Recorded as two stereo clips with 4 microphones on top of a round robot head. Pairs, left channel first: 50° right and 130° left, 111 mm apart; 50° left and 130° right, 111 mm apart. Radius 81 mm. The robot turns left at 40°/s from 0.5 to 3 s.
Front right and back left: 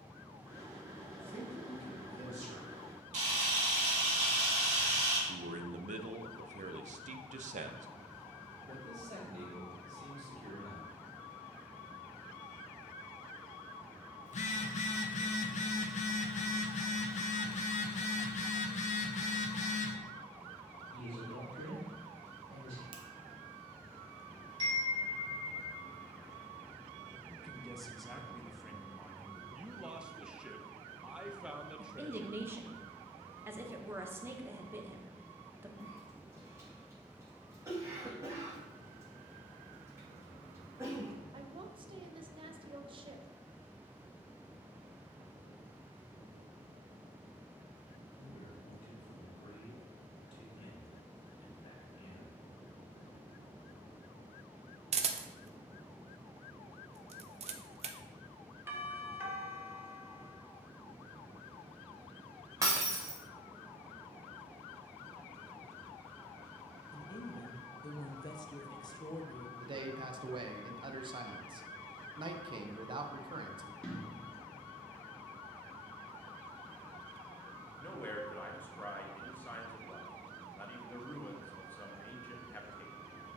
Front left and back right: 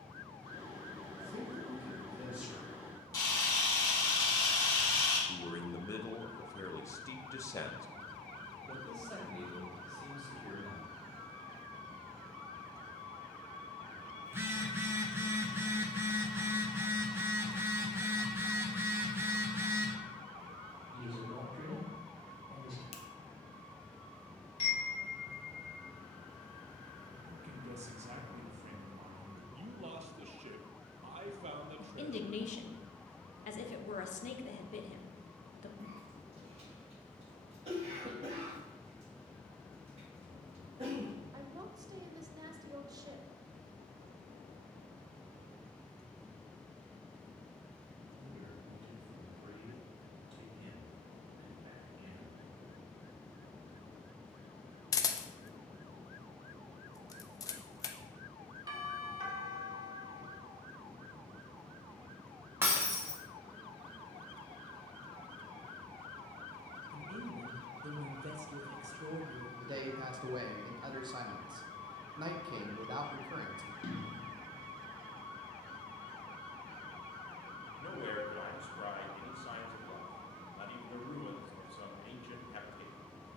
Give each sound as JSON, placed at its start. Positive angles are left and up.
{"t": 1.1, "sound": "a man speaking", "azimuth_deg": -160, "distance_m": 2.5}
{"t": 3.1, "sound": "a camera shutter", "azimuth_deg": 110, "distance_m": 1.8}
{"t": 5.3, "sound": "a man speaking", "azimuth_deg": 115, "distance_m": 0.6}
{"t": 8.7, "sound": "a man speaking", "azimuth_deg": 135, "distance_m": 3.0}
{"t": 14.3, "sound": "a phone buzzing", "azimuth_deg": -60, "distance_m": 0.7}
{"t": 20.9, "sound": "a man speaking", "azimuth_deg": 140, "distance_m": 2.5}
{"t": 22.9, "sound": "a finger snap", "azimuth_deg": 85, "distance_m": 0.9}
{"t": 24.6, "sound": "a chime", "azimuth_deg": 85, "distance_m": 2.5}
{"t": 27.3, "sound": "a man speaking", "azimuth_deg": -140, "distance_m": 0.9}
{"t": 29.5, "sound": "a man speaking", "azimuth_deg": -150, "distance_m": 0.6}
{"t": 31.8, "sound": "a woman speaking", "azimuth_deg": 60, "distance_m": 0.7}
{"t": 35.8, "sound": "a cough", "azimuth_deg": -165, "distance_m": 1.8}
{"t": 41.3, "sound": "a woman speaking", "azimuth_deg": 175, "distance_m": 0.7}
{"t": 48.2, "sound": "a man speaking", "azimuth_deg": -90, "distance_m": 2.0}
{"t": 54.9, "sound": "a camera shutter", "azimuth_deg": 110, "distance_m": 0.6}
{"t": 58.7, "sound": "a doorbell", "azimuth_deg": -170, "distance_m": 1.0}
{"t": 62.6, "sound": "breaking glass", "azimuth_deg": 175, "distance_m": 0.5}
{"t": 66.9, "sound": "a woman speaking", "azimuth_deg": -105, "distance_m": 0.7}
{"t": 69.6, "sound": "a man speaking", "azimuth_deg": 180, "distance_m": 0.6}
{"t": 73.8, "sound": "an explosion", "azimuth_deg": 30, "distance_m": 1.8}
{"t": 77.8, "sound": "a man speaking", "azimuth_deg": 20, "distance_m": 1.0}